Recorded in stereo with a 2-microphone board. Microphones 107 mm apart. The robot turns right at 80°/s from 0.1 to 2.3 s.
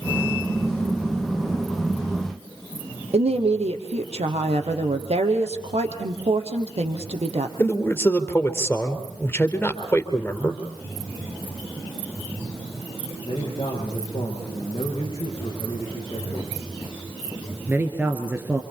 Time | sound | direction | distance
3.1 | a woman speaking | 75° right (ahead or behind) | 4 m
7.6 | a man speaking | 20° left (ahead or behind) | 3 m
13.2 | a man speaking | 45° left (ahead or behind) | 7 m
17.7 | a man speaking | 20° right (ahead or behind) | 2 m